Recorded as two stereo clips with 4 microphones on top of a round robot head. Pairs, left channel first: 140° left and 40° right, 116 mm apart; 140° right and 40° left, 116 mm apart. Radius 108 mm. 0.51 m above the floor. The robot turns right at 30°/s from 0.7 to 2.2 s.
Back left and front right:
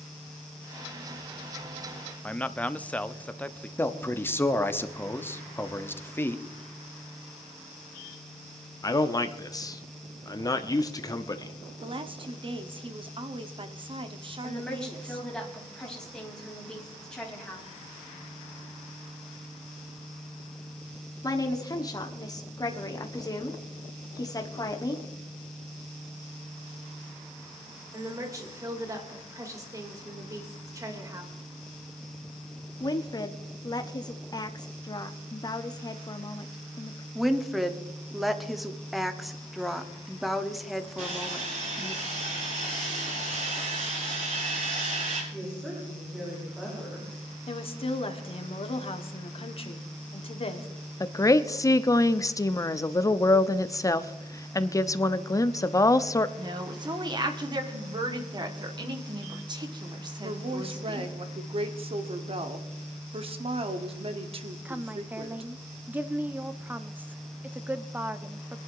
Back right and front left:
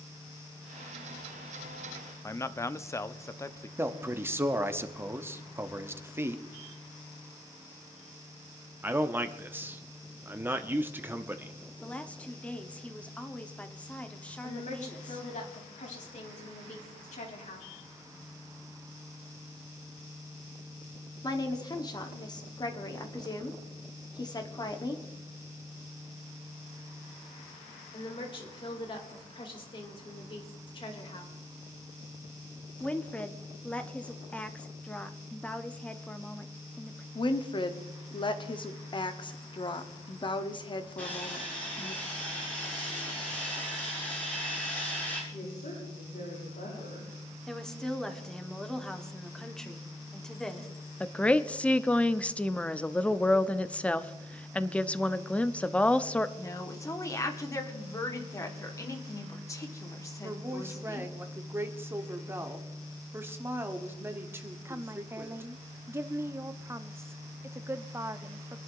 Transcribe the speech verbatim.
I'm not bound to sell, except I please. Felt pretty sore, I suppose, over his defeat. I don't like this. I'm not used to company. The last two days, he was always by the side of Charlotte. And the merchant Davis. filled it up with precious things from the beast's treasure house. My name is Henshaw, Miss Gregory, I presume, he said quietly. And the merchant filled it up with precious things from the beast's treasure house. Winfred let his axe drop and bowed his head for a moment. Winfred let his axe drop and bowed his head for a moment. He is certainly very clever. There was still left to him a little house in the country, and to this. A great sea-going steamer is a little world in itself, and gives one a glimpse of all sorts. No, it's only after they're converted that there anything in particular said. Her voice rang like a great silver bell. Her smile was many too. Come, my fair lady, give me your promise. It's a good bargain for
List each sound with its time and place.
2.2 s a man speaking: 160° right, 0.7 m
3.8 s a man speaking: 90° left, 1.1 m
8.8 s a man speaking: 105° left, 0.8 m
11.8 s a woman speaking: 60° right, 1.3 m
14.4 s a woman speaking: 140° right, 3.5 m
21.2 s a woman speaking: straight behind, 1.5 m
27.9 s a woman speaking: 100° right, 2.5 m
32.8 s a woman speaking: 150° left, 1.0 m
37.1 s a woman speaking: 130° right, 1.2 m
41.0 s sawing: 60° right, 6.5 m
45.3 s a woman speaking: 125° right, 8 m
47.5 s a woman speaking: 140° left, 1.6 m
51.0 s a woman speaking: 155° left, 0.7 m
56.4 s a woman speaking: 80° right, 1.8 m
60.2 s a woman speaking: 25° right, 1.4 m
64.7 s a woman speaking: 15° left, 0.8 m